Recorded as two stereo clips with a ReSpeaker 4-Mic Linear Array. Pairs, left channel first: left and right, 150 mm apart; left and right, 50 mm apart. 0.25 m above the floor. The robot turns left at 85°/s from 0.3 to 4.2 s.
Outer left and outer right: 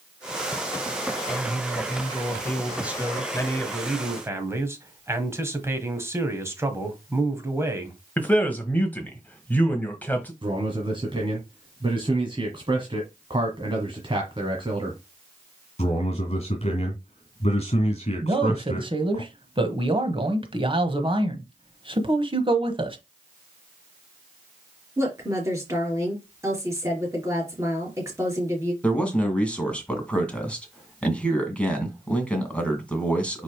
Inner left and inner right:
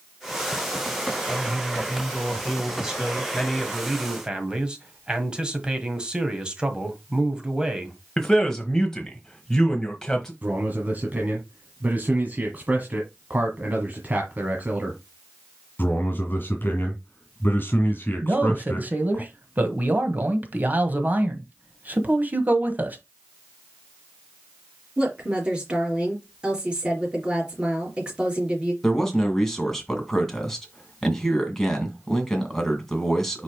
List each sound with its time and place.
1.3 s a man speaking: 120° left, 1.8 m; by 3.2 s 45° right, 1.8 m
3.3 s a man speaking: 40° left, 1.5 m; by 8.0 s 30° right, 1.5 m
8.2 s a man speaking: 10° left (ahead or behind), 1.0 m
10.4 s a man speaking: 35° right (ahead or behind), 1.5 m
15.8 s a man speaking: 50° left (ahead or behind), 1.9 m
18.2 s a man speaking: 40° right (ahead or behind), 1.3 m
25.0 s a woman speaking: 20° right (ahead or behind), 4 m
28.8 s a man speaking: 10° left (ahead or behind), 2.0 m